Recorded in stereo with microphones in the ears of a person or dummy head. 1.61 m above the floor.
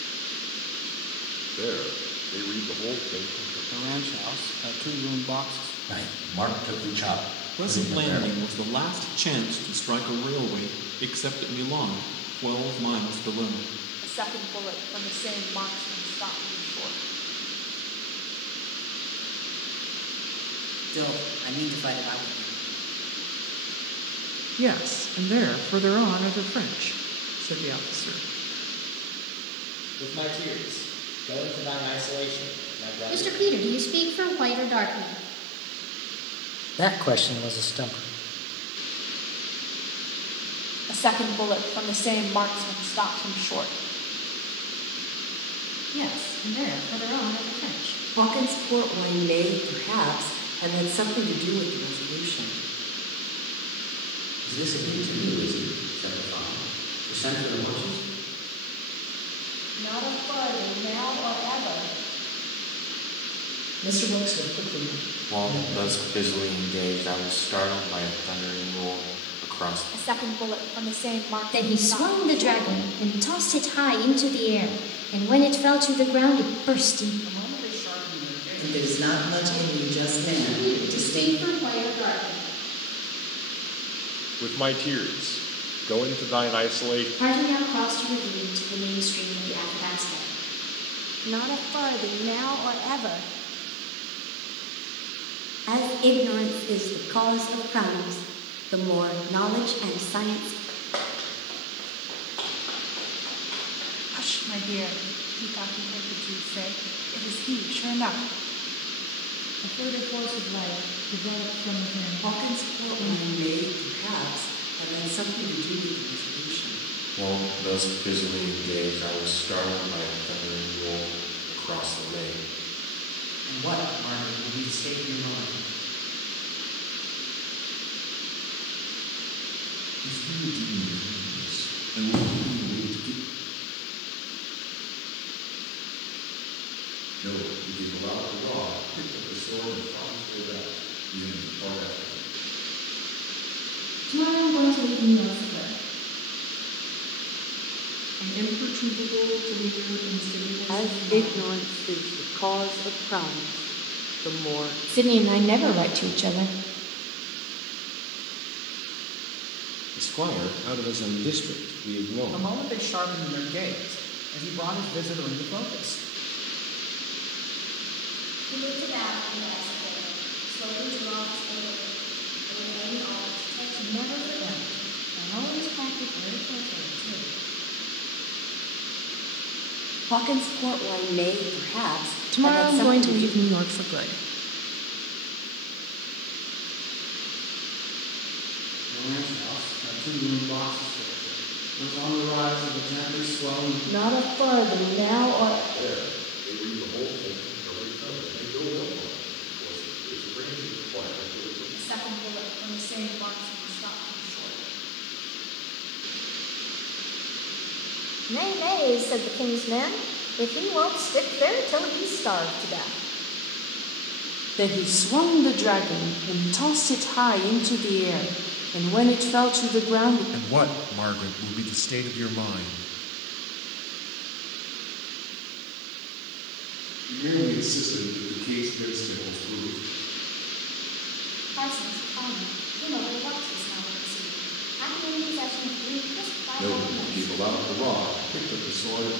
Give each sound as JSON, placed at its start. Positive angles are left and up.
{"t": 1.6, "sound": "a man speaking", "side_deg": 5, "distance_m": 0.7}
{"t": 3.7, "sound": "a man speaking", "side_deg": -30, "distance_m": 0.7}
{"t": 5.9, "sound": "a man speaking", "side_deg": -25, "distance_m": 1.1}
{"t": 7.6, "sound": "a man speaking", "side_deg": -55, "distance_m": 0.9}
{"t": 14.0, "sound": "a woman speaking", "side_deg": 10, "distance_m": 0.8}
{"t": 20.9, "sound": "a man speaking", "side_deg": -55, "distance_m": 0.9}
{"t": 24.6, "sound": "a woman speaking", "side_deg": -70, "distance_m": 0.6}
{"t": 30.0, "sound": "a man speaking", "side_deg": 35, "distance_m": 3.5}
{"t": 33.1, "sound": "a woman speaking", "side_deg": -55, "distance_m": 1.2}
{"t": 36.8, "sound": "a man speaking", "side_deg": 20, "distance_m": 0.6}
{"t": 40.9, "sound": "a woman speaking", "side_deg": 20, "distance_m": 0.9}
{"t": 45.9, "sound": "a woman speaking", "side_deg": 50, "distance_m": 1.3}
{"t": 48.2, "sound": "a woman speaking", "side_deg": -55, "distance_m": 1.0}
{"t": 54.4, "sound": "a man speaking", "side_deg": -45, "distance_m": 3.5}
{"t": 59.8, "sound": "a woman speaking", "side_deg": 25, "distance_m": 3.5}
{"t": 63.8, "sound": "a man speaking", "side_deg": -20, "distance_m": 2.5}
{"t": 65.3, "sound": "a man speaking", "side_deg": 15, "distance_m": 1.4}
{"t": 69.9, "sound": "a woman speaking", "side_deg": -5, "distance_m": 0.7}
{"t": 71.5, "sound": "a woman speaking", "side_deg": 55, "distance_m": 1.0}
{"t": 77.2, "sound": "a man speaking", "side_deg": -50, "distance_m": 2.5}
{"t": 78.6, "sound": "a woman speaking", "side_deg": -70, "distance_m": 2.5}
{"t": 80.3, "sound": "a woman speaking", "side_deg": 25, "distance_m": 3.5}
{"t": 84.4, "sound": "a man speaking", "side_deg": 5, "distance_m": 0.7}
{"t": 87.2, "sound": "a woman speaking", "side_deg": 35, "distance_m": 3.0}
{"t": 91.2, "sound": "a woman speaking", "side_deg": -80, "distance_m": 0.7}
{"t": 95.7, "sound": "a woman speaking", "side_deg": -75, "distance_m": 1.2}
{"t": 100.7, "sound": "footsteps", "side_deg": -10, "distance_m": 3.5}
{"t": 104.1, "sound": "a woman speaking", "side_deg": 0, "distance_m": 1.3}
{"t": 109.6, "sound": "a woman speaking", "side_deg": 45, "distance_m": 1.4}
{"t": 112.2, "sound": "a woman speaking", "side_deg": -65, "distance_m": 1.7}
{"t": 117.2, "sound": "a man speaking", "side_deg": 35, "distance_m": 3.0}
{"t": 123.5, "sound": "a man speaking", "side_deg": -70, "distance_m": 3.0}
{"t": 130.0, "sound": "a man speaking", "side_deg": -30, "distance_m": 2.0}
{"t": 132.1, "sound": "an explosion", "side_deg": 15, "distance_m": 1.9}
{"t": 137.2, "sound": "a man speaking", "side_deg": -70, "distance_m": 4.5}
{"t": 144.1, "sound": "a woman speaking", "side_deg": -80, "distance_m": 2.5}
{"t": 148.2, "sound": "a woman speaking", "side_deg": -60, "distance_m": 1.6}
{"t": 150.7, "sound": "a woman speaking", "side_deg": 15, "distance_m": 0.6}
{"t": 154.9, "sound": "a woman speaking", "side_deg": -35, "distance_m": 0.8}
{"t": 160.0, "sound": "a man speaking", "side_deg": -30, "distance_m": 1.0}
{"t": 162.3, "sound": "a man speaking", "side_deg": -20, "distance_m": 1.5}
{"t": 168.5, "sound": "a woman speaking", "side_deg": -45, "distance_m": 4.0}
{"t": 173.7, "sound": "a woman speaking", "side_deg": -25, "distance_m": 1.8}
{"t": 180.1, "sound": "a woman speaking", "side_deg": 20, "distance_m": 1.0}
{"t": 182.3, "sound": "a woman speaking", "side_deg": -65, "distance_m": 0.5}
{"t": 188.9, "sound": "a man speaking", "side_deg": 30, "distance_m": 4.0}
{"t": 193.9, "sound": "a woman speaking", "side_deg": -40, "distance_m": 0.9}
{"t": 195.7, "sound": "a man speaking", "side_deg": -25, "distance_m": 4.5}
{"t": 201.7, "sound": "a woman speaking", "side_deg": -65, "distance_m": 2.0}
{"t": 208.3, "sound": "a woman speaking", "side_deg": 20, "distance_m": 0.7}
{"t": 214.6, "sound": "a woman speaking", "side_deg": 20, "distance_m": 0.8}
{"t": 220.3, "sound": "a man speaking", "side_deg": 60, "distance_m": 0.6}
{"t": 227.1, "sound": "a man speaking", "side_deg": -50, "distance_m": 3.0}
{"t": 231.6, "sound": "a woman speaking", "side_deg": 20, "distance_m": 2.5}
{"t": 236.6, "sound": "a man speaking", "side_deg": -40, "distance_m": 2.0}